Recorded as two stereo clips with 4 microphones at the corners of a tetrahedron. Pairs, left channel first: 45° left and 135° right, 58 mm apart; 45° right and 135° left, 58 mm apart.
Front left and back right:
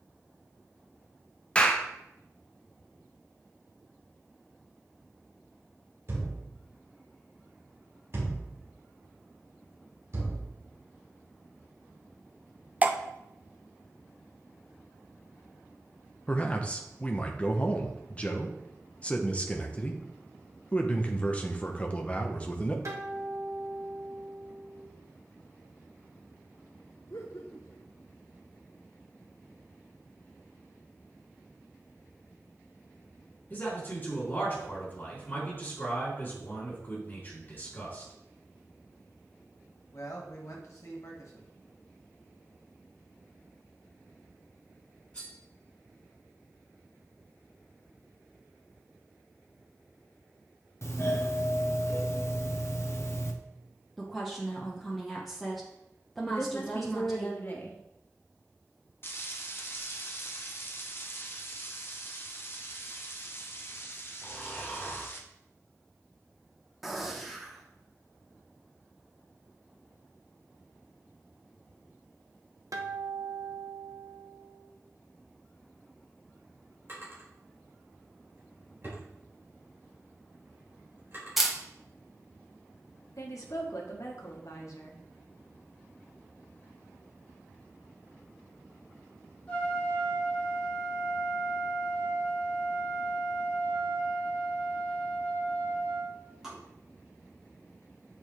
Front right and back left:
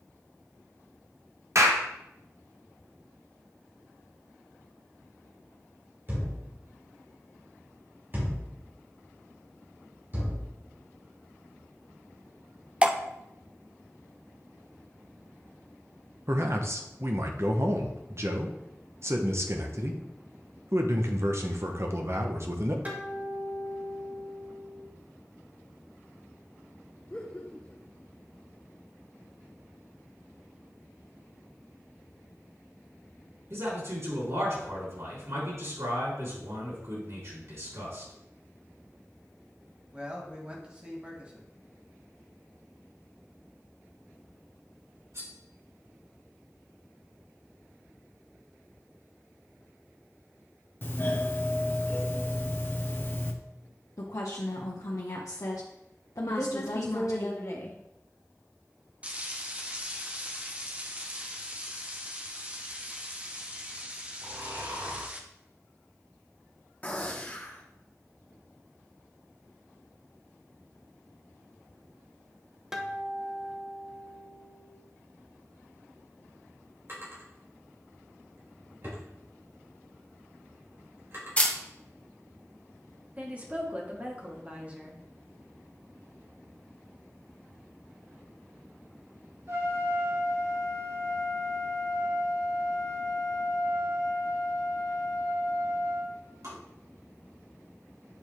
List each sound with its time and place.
1.6 s a clap: 115° left, 0.8 m
6.1 s a thud: 175° right, 2.5 m
12.8 s dripping: 170° right, 0.5 m
16.3 s a man speaking: 110° left, 0.9 m
22.9 s a guitar: 165° right, 1.6 m
27.1 s laughter: 15° left, 1.7 m
33.5 s a man speaking: 105° left, 3.5 m
39.9 s a man speaking: 65° left, 1.8 m
45.1 s cutlery clinking: 115° left, 3.5 m
50.8 s a doorbell: 5° left, 0.7 m
54.0 s a woman speaking: 40° right, 0.9 m
56.3 s a woman speaking: 10° right, 1.5 m
59.0 s frying: 75° left, 0.8 m
64.2 s snoring: 120° left, 2.5 m
66.8 s a gunshot: 55° right, 1.1 m
72.7 s a guitar: 145° right, 0.8 m
76.9 s a drawer: 175° left, 3.5 m
81.4 s a camera shutter: 55° right, 1.4 m
83.2 s a woman speaking: 70° left, 1.4 m
89.5 s a trumpet: 110° left, 3.5 m
96.4 s tapping: 145° left, 3 m